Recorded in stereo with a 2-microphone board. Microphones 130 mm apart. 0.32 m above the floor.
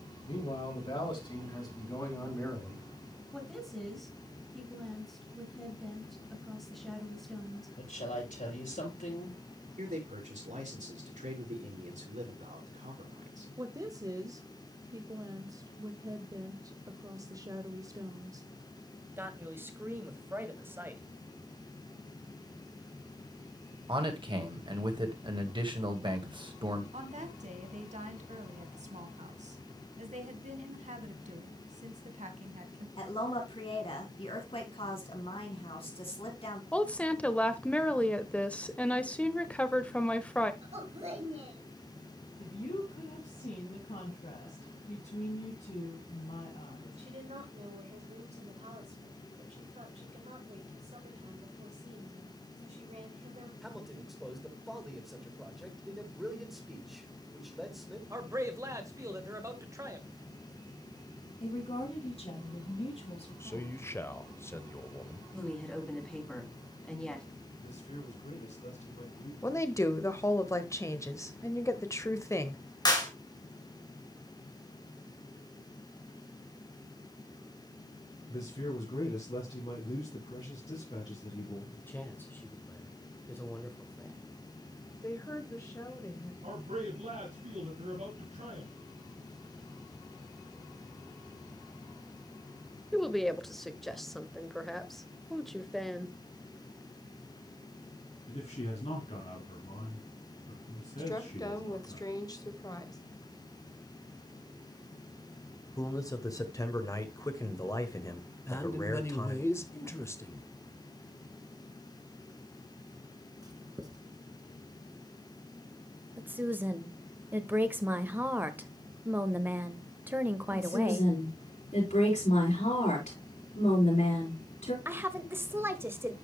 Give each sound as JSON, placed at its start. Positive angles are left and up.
{"t": 0.2, "sound": "a man speaking", "side_deg": 50, "distance_m": 4.0}
{"t": 3.3, "sound": "a woman speaking", "side_deg": 0, "distance_m": 3.5}
{"t": 7.8, "sound": "a woman speaking", "side_deg": 80, "distance_m": 5.5}
{"t": 9.8, "sound": "a man speaking", "side_deg": -75, "distance_m": 5.0}
{"t": 13.6, "sound": "a woman speaking", "side_deg": -25, "distance_m": 0.9}
{"t": 19.2, "sound": "a man speaking", "side_deg": -15, "distance_m": 1.6}
{"t": 23.9, "sound": "a man speaking", "side_deg": -40, "distance_m": 1.8}
{"t": 26.9, "sound": "a woman speaking", "side_deg": -65, "distance_m": 2.0}
{"t": 33.0, "sound": "a woman speaking", "side_deg": 45, "distance_m": 3.5}
{"t": 36.7, "sound": "a woman speaking", "side_deg": 10, "distance_m": 0.9}
{"t": 40.6, "sound": "a woman speaking", "side_deg": -50, "distance_m": 1.8}
{"t": 42.4, "sound": "a woman speaking", "side_deg": 60, "distance_m": 3.0}
{"t": 47.0, "sound": "a woman speaking", "side_deg": -60, "distance_m": 6.5}
{"t": 53.6, "sound": "a man speaking", "side_deg": -5, "distance_m": 2.0}
{"t": 58.1, "sound": "a man speaking", "side_deg": -25, "distance_m": 1.5}
{"t": 61.4, "sound": "a woman speaking", "side_deg": 50, "distance_m": 3.0}
{"t": 63.4, "sound": "a man speaking", "side_deg": 20, "distance_m": 1.0}
{"t": 65.3, "sound": "a woman speaking", "side_deg": 10, "distance_m": 3.0}
{"t": 67.6, "sound": "a man speaking", "side_deg": 65, "distance_m": 3.5}
{"t": 69.4, "sound": "a woman speaking", "side_deg": 25, "distance_m": 1.1}
{"t": 72.8, "sound": "a clap", "side_deg": 35, "distance_m": 4.0}
{"t": 78.3, "sound": "a man speaking", "side_deg": 50, "distance_m": 3.5}
{"t": 81.9, "sound": "a man speaking", "side_deg": 15, "distance_m": 1.4}
{"t": 85.0, "sound": "a woman speaking", "side_deg": 25, "distance_m": 1.2}
{"t": 86.4, "sound": "a man speaking", "side_deg": -65, "distance_m": 4.0}
{"t": 92.9, "sound": "a woman speaking", "side_deg": 0, "distance_m": 0.9}
{"t": 98.3, "sound": "a man speaking", "side_deg": 55, "distance_m": 3.0}
{"t": 101.0, "sound": "a woman speaking", "side_deg": 30, "distance_m": 1.3}
{"t": 105.8, "sound": "a man speaking", "side_deg": 25, "distance_m": 1.3}
{"t": 108.5, "sound": "a man speaking", "side_deg": 20, "distance_m": 0.9}
{"t": 113.4, "sound": "writing", "side_deg": -30, "distance_m": 1.0}
{"t": 116.2, "sound": "a woman speaking", "side_deg": -15, "distance_m": 0.9}
{"t": 120.5, "sound": "a woman speaking", "side_deg": 60, "distance_m": 6.0}
{"t": 124.8, "sound": "a woman speaking", "side_deg": -20, "distance_m": 1.0}